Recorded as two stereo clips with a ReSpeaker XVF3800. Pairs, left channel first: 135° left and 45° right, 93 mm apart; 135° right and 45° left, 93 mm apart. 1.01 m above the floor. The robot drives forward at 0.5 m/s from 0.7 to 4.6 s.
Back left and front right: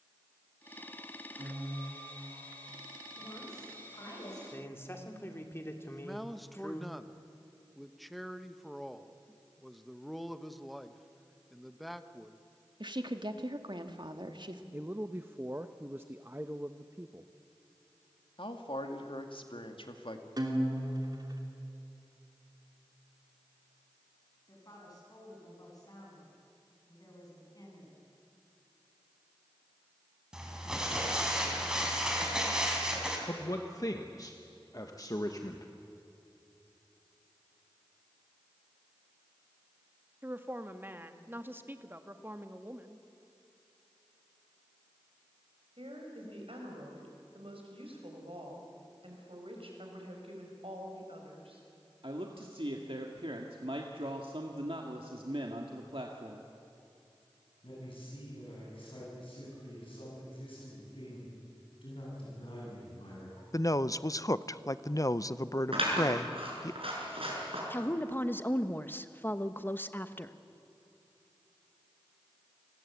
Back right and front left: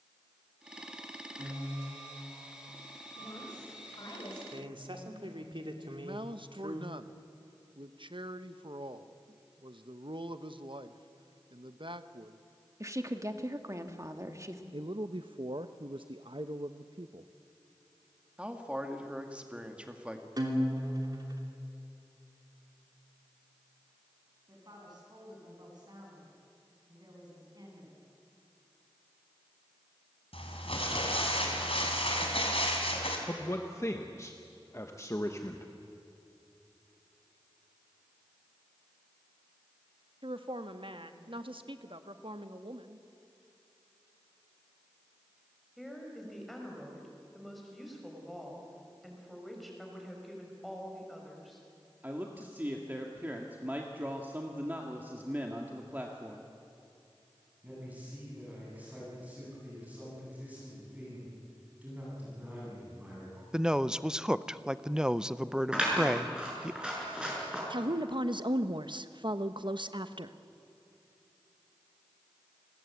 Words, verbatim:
They incessantly repeat it to me. Malice toward none, with charity for all, was the rule of his life in the backwood. If she could get to her grandfather, she... A little before, he was the idol of the people. How far did her experience reflect? Her father scolded them both soundly, and there was an end of it. But what things? Asked Sir Richmond. To reform a man, not to speak about reforming a woman. Here is the emerald, the most useful of all, and for which I would have given all the others. I looked to see if their appearance might draw some of the Nautilus's men onto the platform. Let me see that I excite the sympathy of some existing thing. Do not deny me, Myra. The nose was hooked like the nose of a bird of prey. The... Calhoun upon his own horse followed close after.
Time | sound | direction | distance
1.4 | a guitar | straight ahead | 7 m
3.2 | a woman speaking | straight behind | 6 m
4.5 | a man speaking | 70° left | 2.5 m
5.9 | a man speaking | 45° left | 1.1 m
12.8 | a woman speaking | 10° right | 1.8 m
14.7 | a man speaking | 20° left | 0.8 m
18.4 | a man speaking | 120° left | 2 m
20.4 | a guitar | straight ahead | 3 m
24.5 | a woman speaking | 90° left | 8.5 m
30.3 | crumpling | 125° right | 4 m
33.3 | a man speaking | 175° left | 1.3 m
40.2 | a woman speaking | 20° left | 1.4 m
45.8 | a woman speaking | 45° right | 6 m
52.0 | a man speaking | 25° right | 1.8 m
57.6 | a man speaking | 120° left | 9 m
63.5 | a man speaking | 125° left | 0.6 m
65.7 | scissors | 35° right | 7 m
67.7 | a woman speaking | 70° left | 1.0 m